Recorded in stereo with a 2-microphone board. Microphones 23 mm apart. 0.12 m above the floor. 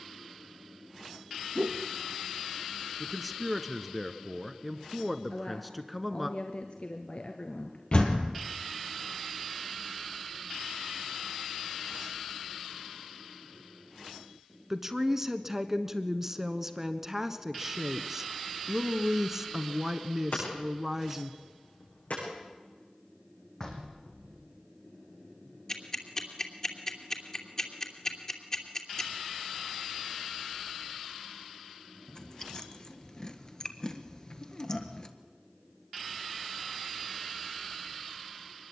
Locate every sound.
1.6 s a whoosh: 70° right (ahead or behind), 1.9 m
3.0 s a man speaking: 5° right (ahead or behind), 1.1 m
5.3 s a woman speaking: 50° left (ahead or behind), 1.8 m
7.9 s a door slam: 40° left (ahead or behind), 3 m
14.7 s a woman speaking: 15° right (ahead or behind), 1.2 m
20.3 s hammering: 80° left, 9 m
23.6 s knocking: 20° left (ahead or behind), 5 m
25.7 s ticking: 30° left (ahead or behind), 2.5 m
32.1 s chewing: 35° left (ahead or behind), 1.6 m